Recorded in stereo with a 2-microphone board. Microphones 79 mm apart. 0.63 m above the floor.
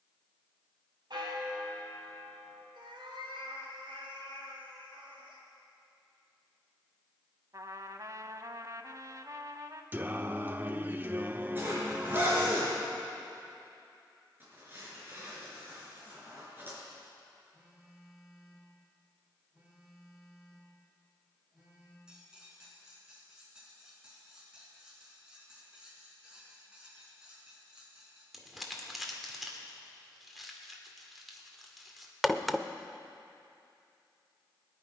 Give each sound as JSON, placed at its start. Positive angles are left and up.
{"t": 1.1, "sound": "a bell", "side_deg": -80, "distance_m": 3.0}
{"t": 2.8, "sound": "a cat meowing", "side_deg": -80, "distance_m": 3.0}
{"t": 7.5, "sound": "a trumpet", "side_deg": -45, "distance_m": 0.7}
{"t": 9.9, "sound": "singing", "side_deg": -25, "distance_m": 0.5}
{"t": 11.6, "sound": "a zipper", "side_deg": -25, "distance_m": 4.5}
{"t": 17.5, "sound": "a phone buzzing", "side_deg": -10, "distance_m": 6.0}
{"t": 22.1, "sound": "cutlery clinking", "side_deg": -10, "distance_m": 4.5}
{"t": 28.3, "sound": "crumpling", "side_deg": 0, "distance_m": 1.8}
{"t": 32.2, "sound": "a crack", "side_deg": 0, "distance_m": 0.6}